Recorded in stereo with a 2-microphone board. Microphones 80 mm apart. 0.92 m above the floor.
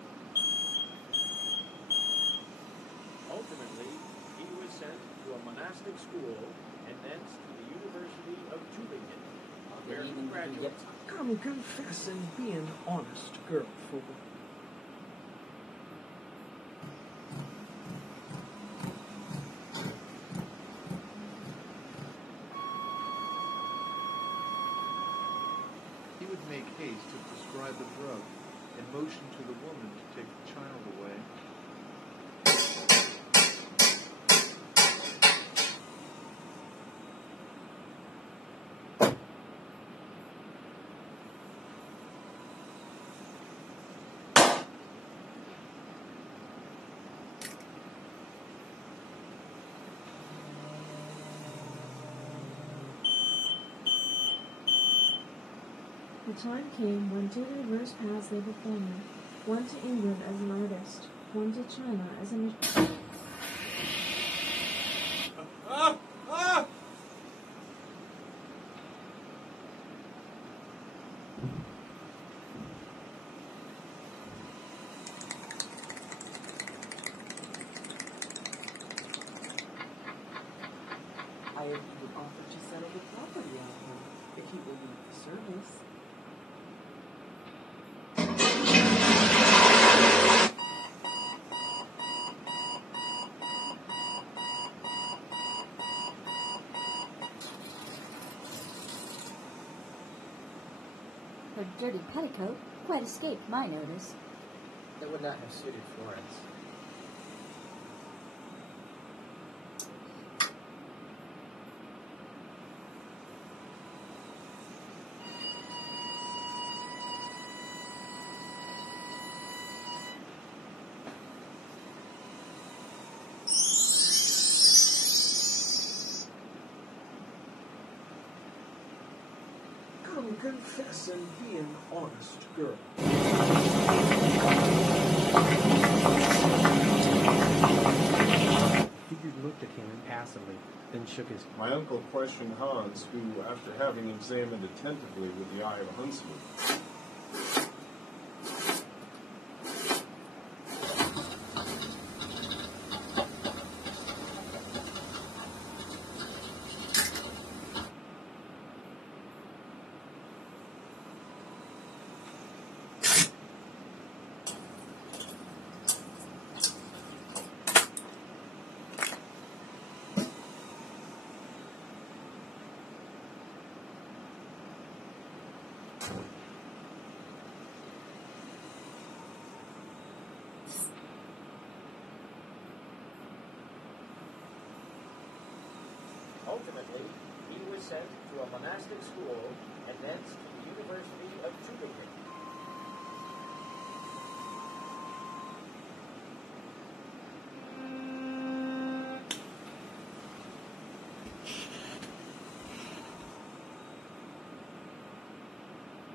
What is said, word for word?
Ultimately, he was sent to a monastic school and thence to the University of Tübingen, where he graduated. Come, confess and be an honest girl, fool. He would make haste to prescribe a drug and motion to the woman to take the child away. The time came when two diverse paths lay before me, one to England as an artist, one to China as an... Ah! Ah! I have even offered to settle the property on him, if he will leave the service. Her dirty petticoat quite escaped my notice. It would not have suited Florence. Confess and be an honest girl. Figured looked at him impassively, then shook his... My uncle questioned Hans, who, after having examined attentively with the eye of a huntsman, Ultimately, he was sent to a monastic school and thence to the University of Tübingen.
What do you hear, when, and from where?
0.3 s an alarm: 45° left (ahead or behind), 2.5 m
3.3 s a man speaking: 20° right (ahead or behind), 1.0 m
9.7 s a man speaking: 45° left (ahead or behind), 2.5 m
11.1 s a woman speaking: 20° left (ahead or behind), 0.8 m
16.8 s tapping: 55° left (ahead or behind), 3.5 m
22.5 s a flute: 50° left (ahead or behind), 2 m
26.2 s a man speaking: 10° right (ahead or behind), 1.0 m
32.5 s hammering: 45° left (ahead or behind), 2.5 m
39.0 s a door slam: 35° left (ahead or behind), 1.7 m
44.4 s a clap: 10° left (ahead or behind), 1.0 m
47.4 s chewing: centre (ahead or behind), 0.7 m
50.2 s singing: 65° left (ahead or behind), 2 m
53.0 s an alarm: 60° left (ahead or behind), 2.5 m
56.3 s a woman speaking: 55° left (ahead or behind), 0.9 m
62.6 s sawing: 20° left (ahead or behind), 0.9 m
65.4 s a scream: 10° right (ahead or behind), 1.6 m
71.4 s breathing: centre (ahead or behind), 1.3 m
75.1 s a finger snap: 40° left (ahead or behind), 0.5 m
79.8 s ticking: 15° left (ahead or behind), 1.5 m
81.5 s a woman speaking: 75° left (ahead or behind), 1.6 m
88.2 s a toilet flushing: 15° left (ahead or behind), 0.9 m
90.6 s an alarm clock: 60° left (ahead or behind), 0.9 m
97.4 s tearing paper: 55° left (ahead or behind), 3 m
101.6 s a woman speaking: 45° right (ahead or behind), 0.6 m
105.0 s a man speaking: 55° left (ahead or behind), 3 m
109.8 s a pop: 75° left (ahead or behind), 2 m
115.2 s a violin: 25° right (ahead or behind), 0.5 m
121.1 s a snare drum: 10° right (ahead or behind), 0.8 m
123.5 s a chime: 45° left (ahead or behind), 1.2 m
130.0 s a woman speaking: 45° left (ahead or behind), 2.5 m
133.0 s boiling: 5° right (ahead or behind), 1.1 m
138.9 s a man speaking: 10° right (ahead or behind), 0.6 m
141.6 s a man speaking: 60° left (ahead or behind), 1.6 m
146.6 s chopping: 40° left (ahead or behind), 2 m
150.8 s a bird: 70° left (ahead or behind), 2.5 m
156.9 s chewing: 50° left (ahead or behind), 1.7 m
163.0 s tape being pulled: 5° right (ahead or behind), 1.1 m
164.5 s chewing: 55° left (ahead or behind), 1.9 m
167.7 s crushing: 35° left (ahead or behind), 0.8 m
170.2 s a snare drum: 45° left (ahead or behind), 3 m
176.0 s a gunshot: 40° right (ahead or behind), 0.7 m
180.7 s cutlery clinking: 60° left (ahead or behind), 1.0 m
186.4 s a man speaking: 55° left (ahead or behind), 3.5 m
192.2 s a flute: 40° left (ahead or behind), 1.2 m
197.5 s a violin: 35° left (ahead or behind), 1.5 m
199.3 s writing: 10° right (ahead or behind), 1.0 m